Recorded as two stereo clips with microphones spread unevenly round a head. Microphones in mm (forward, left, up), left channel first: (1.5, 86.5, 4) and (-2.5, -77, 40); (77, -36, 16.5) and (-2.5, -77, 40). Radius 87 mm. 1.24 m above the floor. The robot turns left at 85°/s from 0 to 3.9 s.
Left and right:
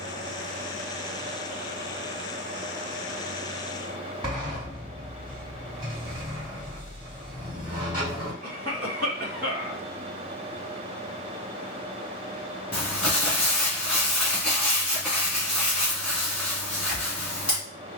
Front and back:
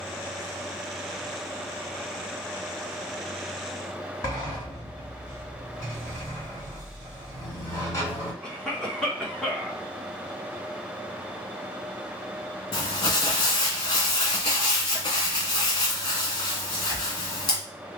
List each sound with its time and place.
4.2 s a sliding door: 25° right, 2.5 m
8.4 s a cough: 50° right, 1.6 m
12.7 s crumpling: 15° right, 2 m